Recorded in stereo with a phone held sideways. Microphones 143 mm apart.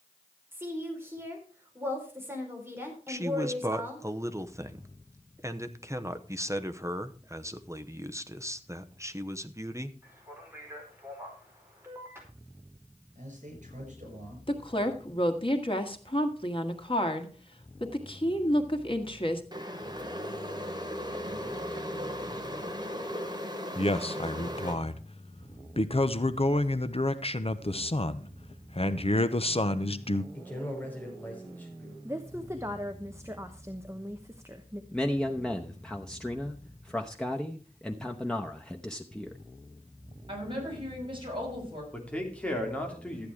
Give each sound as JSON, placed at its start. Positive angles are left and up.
{"t": 0.5, "sound": "a woman speaking", "side_deg": -15, "distance_m": 4.0}
{"t": 3.1, "sound": "a man speaking", "side_deg": -20, "distance_m": 0.9}
{"t": 10.0, "sound": "a man speaking", "side_deg": -15, "distance_m": 4.5}
{"t": 13.2, "sound": "a man speaking", "side_deg": -55, "distance_m": 6.0}
{"t": 14.5, "sound": "a woman speaking", "side_deg": 35, "distance_m": 1.7}
{"t": 19.5, "sound": "boiling", "side_deg": -30, "distance_m": 1.5}
{"t": 23.8, "sound": "a man speaking", "side_deg": 45, "distance_m": 0.8}
{"t": 30.3, "sound": "a man speaking", "side_deg": 10, "distance_m": 5.0}
{"t": 32.0, "sound": "a woman speaking", "side_deg": -20, "distance_m": 0.9}
{"t": 34.9, "sound": "a man speaking", "side_deg": 5, "distance_m": 0.8}
{"t": 40.3, "sound": "a woman speaking", "side_deg": -35, "distance_m": 5.5}
{"t": 41.9, "sound": "a man speaking", "side_deg": 10, "distance_m": 3.0}